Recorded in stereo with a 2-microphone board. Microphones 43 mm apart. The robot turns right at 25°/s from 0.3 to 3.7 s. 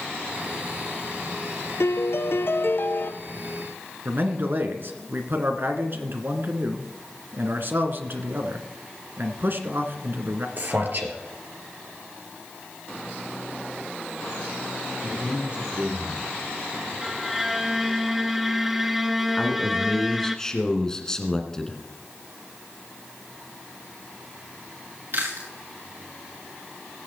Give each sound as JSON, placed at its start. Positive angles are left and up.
{"t": 1.8, "sound": "a piano", "azimuth_deg": 95, "distance_m": 0.7}
{"t": 4.0, "sound": "a man speaking", "side_deg": -55, "distance_m": 2.0}
{"t": 10.6, "sound": "a man speaking", "side_deg": -50, "distance_m": 3.0}
{"t": 15.0, "sound": "a man speaking", "side_deg": -55, "distance_m": 5.0}
{"t": 17.0, "sound": "a violin", "side_deg": -5, "distance_m": 0.6}
{"t": 19.4, "sound": "a man speaking", "side_deg": 15, "distance_m": 2.5}
{"t": 25.1, "sound": "chewing", "side_deg": -75, "distance_m": 5.0}